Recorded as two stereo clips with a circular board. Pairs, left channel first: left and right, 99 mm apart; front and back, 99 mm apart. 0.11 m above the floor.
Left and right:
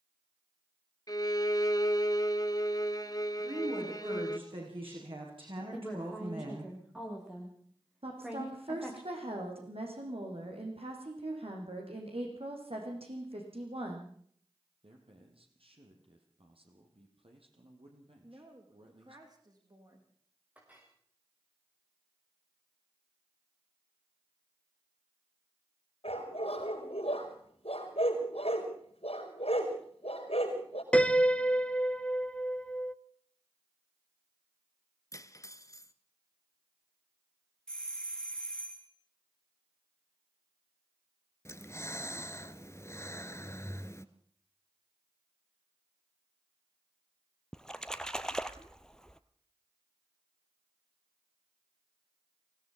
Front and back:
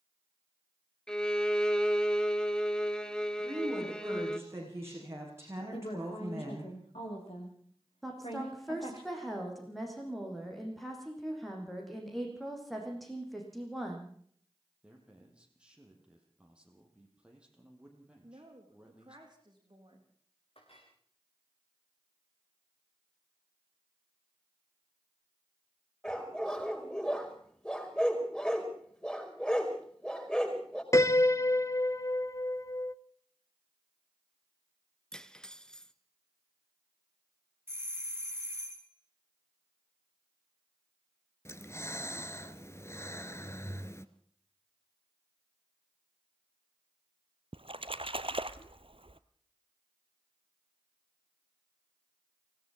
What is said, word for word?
I would urge that he should have ten or The twelve divine men. children, all of them. Klopstock first beheld Mettenmoller in passing through Hamburg in April seventeen fifty-one. Their beds should, if possible, be placed on a wooden bench. No, or at least Christ is born.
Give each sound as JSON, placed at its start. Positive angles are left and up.
{"t": 1.1, "sound": "a violin", "azimuth_deg": 75, "distance_m": 0.8}
{"t": 3.4, "sound": "a woman speaking", "azimuth_deg": -115, "distance_m": 8.5}
{"t": 5.7, "sound": "a woman speaking", "azimuth_deg": -5, "distance_m": 8.0}
{"t": 8.0, "sound": "a woman speaking", "azimuth_deg": -90, "distance_m": 5.5}
{"t": 14.8, "sound": "a man speaking", "azimuth_deg": -100, "distance_m": 4.5}
{"t": 18.2, "sound": "a woman speaking", "azimuth_deg": -140, "distance_m": 5.0}
{"t": 20.6, "sound": "a clink", "azimuth_deg": -15, "distance_m": 5.5}
{"t": 26.0, "sound": "a dog barking", "azimuth_deg": 80, "distance_m": 6.0}
{"t": 30.9, "sound": "a piano", "azimuth_deg": 20, "distance_m": 0.6}
{"t": 35.1, "sound": "cutlery clinking", "azimuth_deg": 75, "distance_m": 0.8}
{"t": 37.7, "sound": "a doorbell", "azimuth_deg": 160, "distance_m": 1.7}
{"t": 41.5, "sound": "breathing", "azimuth_deg": 45, "distance_m": 1.0}
{"t": 47.5, "sound": "a splash", "azimuth_deg": 170, "distance_m": 0.8}